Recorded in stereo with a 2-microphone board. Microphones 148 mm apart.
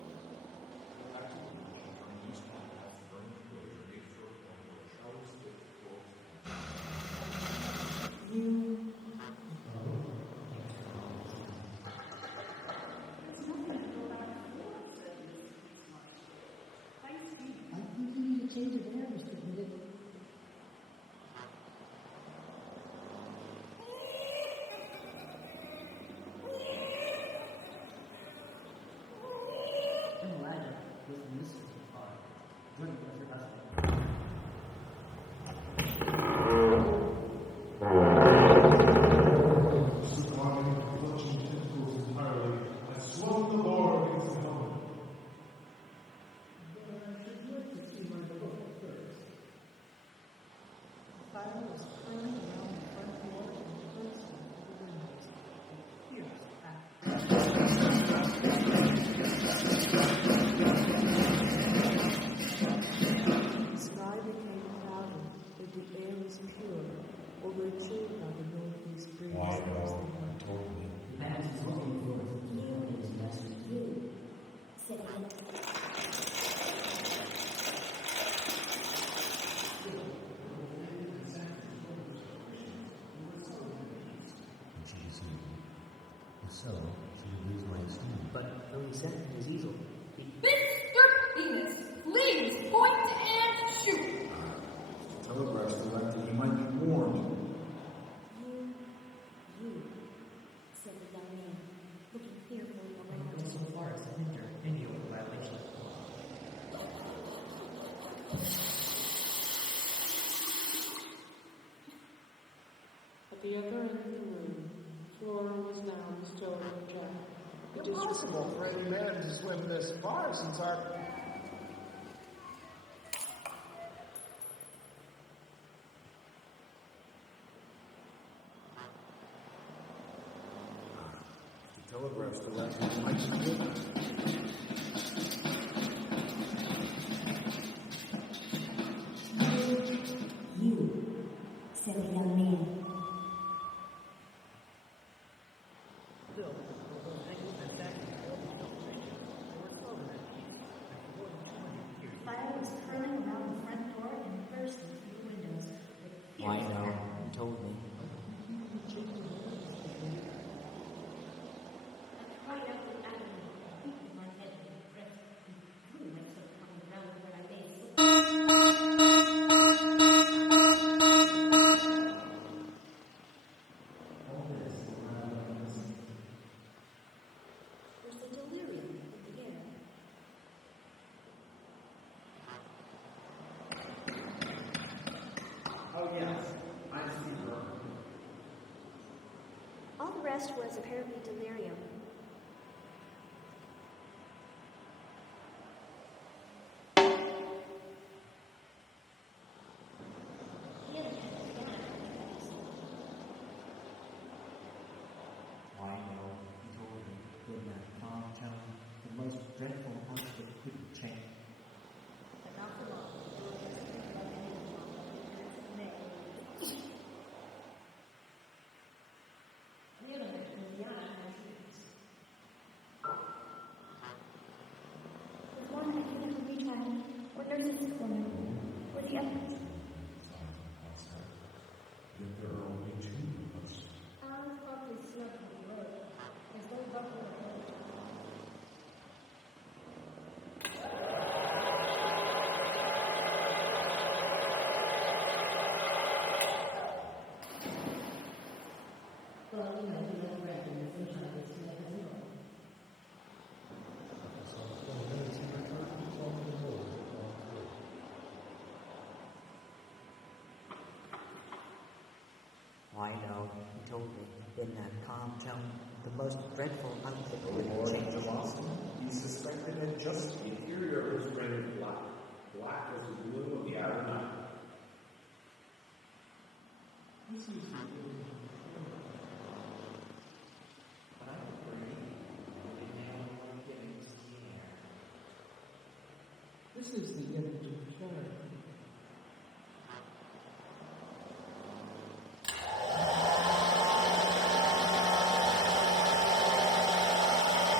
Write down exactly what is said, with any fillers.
Change it there, Mister Bennett. And ladder with Mister Bar. Drink with your husband. Surviving the clutching tentacles entirely, I swung the bar against the helmet. Fire was turning around the front door and the first side of the windows. Here's Pat. The sky became cloudy, but the air was pure, although chilled by the northeast breeze. Why no one told me? Matt is looking for his master too, said I. So, she would lose my esteem. But only sent his easel. He... Mister Venus, please point and shoot! Uh, telegraph directed he might be warned. You, you, said the young man, looking fearfully around. I go so far as to hinder any old violation. At the other end of the room, Flora was now bestowed on Jack. It is possible for any man to swim this far since our... The telegraph's direction might be good. You, said the young man. Still, although things had back and forth with those creatures, they were seldom at peace, and for more than two hundred years. Fire was curling around the front door and bursting through the windows. Why now? You told me. I cried out with agony, beating my head with the breath, and threw myself on the ground where I lay. All the rest was apparently delirium. Why no? He told me in that calm tone, the most dreadful outfit couldn't change. But not for long. What nurses this woman? Were the others? There are only two of us. Arms up his slip on the road. There's no buckle of road. Well, you know, we don't reckon the sunshine is too much anymore. I know, he told me, in that calm tone, the most dreadful outfit would change. He suspected that just the interior was rendered black, black as the blue of the outer night. This is really but I'm afraid that now we're getting to the air. This is the image of clarity.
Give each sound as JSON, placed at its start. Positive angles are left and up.
{"t": 0.9, "sound": "a man speaking", "side_deg": 45, "distance_m": 2.0}
{"t": 6.4, "sound": "breathing", "side_deg": -5, "distance_m": 0.5}
{"t": 8.2, "sound": "a woman speaking", "side_deg": -35, "distance_m": 1.9}
{"t": 9.7, "sound": "a man speaking", "side_deg": -55, "distance_m": 4.0}
{"t": 11.8, "sound": "a squeak", "side_deg": -25, "distance_m": 3.0}
{"t": 13.2, "sound": "a woman speaking", "side_deg": -10, "distance_m": 3.5}
{"t": 17.7, "sound": "a man speaking", "side_deg": -30, "distance_m": 2.5}
{"t": 23.8, "sound": "laughter", "side_deg": 20, "distance_m": 1.4}
{"t": 30.2, "sound": "a man speaking", "side_deg": -30, "distance_m": 3.5}
{"t": 33.7, "sound": "a door slam", "side_deg": -15, "distance_m": 0.9}
{"t": 40.0, "sound": "a man speaking", "side_deg": -60, "distance_m": 2.5}
{"t": 46.6, "sound": "a man speaking", "side_deg": -25, "distance_m": 3.5}
{"t": 51.1, "sound": "a woman speaking", "side_deg": 10, "distance_m": 1.4}
{"t": 57.0, "sound": "dishes clattering", "side_deg": -30, "distance_m": 4.0}
{"t": 63.7, "sound": "a woman speaking", "side_deg": -25, "distance_m": 1.0}
{"t": 69.3, "sound": "a man speaking", "side_deg": 60, "distance_m": 1.9}
{"t": 71.1, "sound": "a man speaking", "side_deg": -35, "distance_m": 4.0}
{"t": 72.5, "sound": "a woman speaking", "side_deg": 50, "distance_m": 1.9}
{"t": 75.3, "sound": "crumpling", "side_deg": -50, "distance_m": 1.9}
{"t": 79.8, "sound": "a man speaking", "side_deg": -20, "distance_m": 3.0}
{"t": 84.8, "sound": "a man speaking", "side_deg": 25, "distance_m": 1.5}
{"t": 88.3, "sound": "a man speaking", "side_deg": 30, "distance_m": 1.0}
{"t": 90.4, "sound": "a shout", "side_deg": 40, "distance_m": 1.3}
{"t": 94.3, "sound": "a man speaking", "side_deg": -65, "distance_m": 2.5}
{"t": 98.3, "sound": "a woman speaking", "side_deg": -45, "distance_m": 1.7}
{"t": 103.1, "sound": "a man speaking", "side_deg": -70, "distance_m": 3.0}
{"t": 106.7, "sound": "scissors", "side_deg": -40, "distance_m": 1.0}
{"t": 108.2, "sound": "a running tap", "side_deg": -5, "distance_m": 1.9}
{"t": 113.3, "sound": "a woman speaking", "side_deg": 40, "distance_m": 1.2}
{"t": 117.8, "sound": "a woman speaking", "side_deg": 30, "distance_m": 1.0}
{"t": 120.9, "sound": "a dropped coin", "side_deg": -5, "distance_m": 1.1}
{"t": 124.2, "sound": "a clink", "side_deg": 20, "distance_m": 1.1}
{"t": 130.9, "sound": "a man speaking", "side_deg": 15, "distance_m": 1.1}
{"t": 132.5, "sound": "dishes clattering", "side_deg": 30, "distance_m": 1.4}
{"t": 139.3, "sound": "a woman speaking", "side_deg": 45, "distance_m": 2.5}
{"t": 142.8, "sound": "a flute", "side_deg": -35, "distance_m": 2.5}
{"t": 146.4, "sound": "a man speaking", "side_deg": -15, "distance_m": 1.2}
{"t": 152.1, "sound": "a woman speaking", "side_deg": 5, "distance_m": 3.0}
{"t": 156.4, "sound": "a man speaking", "side_deg": 35, "distance_m": 0.9}
{"t": 158.0, "sound": "a man speaking", "side_deg": 30, "distance_m": 1.9}
{"t": 162.2, "sound": "a woman speaking", "side_deg": -5, "distance_m": 4.0}
{"t": 168.0, "sound": "an alarm", "side_deg": 35, "distance_m": 0.8}
{"t": 174.3, "sound": "a man speaking", "side_deg": -45, "distance_m": 3.5}
{"t": 178.0, "sound": "a woman speaking", "side_deg": -40, "distance_m": 1.3}
{"t": 183.7, "sound": "a clap", "side_deg": -70, "distance_m": 1.8}
{"t": 185.9, "sound": "a woman speaking", "side_deg": -25, "distance_m": 5.0}
{"t": 190.0, "sound": "a woman speaking", "side_deg": 5, "distance_m": 1.0}
{"t": 197.0, "sound": "a snare drum", "side_deg": 5, "distance_m": 0.5}
{"t": 200.8, "sound": "a woman speaking", "side_deg": -55, "distance_m": 1.9}
{"t": 205.7, "sound": "a man speaking", "side_deg": -30, "distance_m": 2.5}
{"t": 210.2, "sound": "chopping", "side_deg": -65, "distance_m": 1.0}
{"t": 212.4, "sound": "a woman speaking", "side_deg": -55, "distance_m": 2.0}
{"t": 216.4, "sound": "a sneeze", "side_deg": 30, "distance_m": 1.0}
{"t": 220.0, "sound": "a woman speaking", "side_deg": -10, "distance_m": 3.0}
{"t": 223.0, "sound": "a piano", "side_deg": -5, "distance_m": 5.0}
{"t": 225.6, "sound": "a woman speaking", "side_deg": 10, "distance_m": 1.9}
{"t": 228.2, "sound": "a man speaking", "side_deg": 15, "distance_m": 3.0}
{"t": 234.2, "sound": "a woman speaking", "side_deg": 30, "distance_m": 1.4}
{"t": 240.6, "sound": "a hair dryer", "side_deg": 10, "distance_m": 0.9}
{"t": 247.4, "sound": "a splash", "side_deg": -10, "distance_m": 2.0}
{"t": 249.5, "sound": "a woman speaking", "side_deg": -10, "distance_m": 4.0}
{"t": 254.2, "sound": "a man speaking", "side_deg": 30, "distance_m": 1.5}
{"t": 260.7, "sound": "a gunshot", "side_deg": 10, "distance_m": 1.7}
{"t": 262.9, "sound": "a man speaking", "side_deg": 25, "distance_m": 0.8}
{"t": 267.4, "sound": "a man speaking", "side_deg": 20, "distance_m": 2.0}
{"t": 270.4, "sound": "a man speaking", "side_deg": -45, "distance_m": 5.0}
{"t": 277.3, "sound": "a man speaking", "side_deg": -45, "distance_m": 3.5}
{"t": 281.2, "sound": "a man speaking", "side_deg": -35, "distance_m": 1.7}
{"t": 286.7, "sound": "a man speaking", "side_deg": -40, "distance_m": 1.6}
{"t": 292.4, "sound": "a hair dryer", "side_deg": -35, "distance_m": 2.5}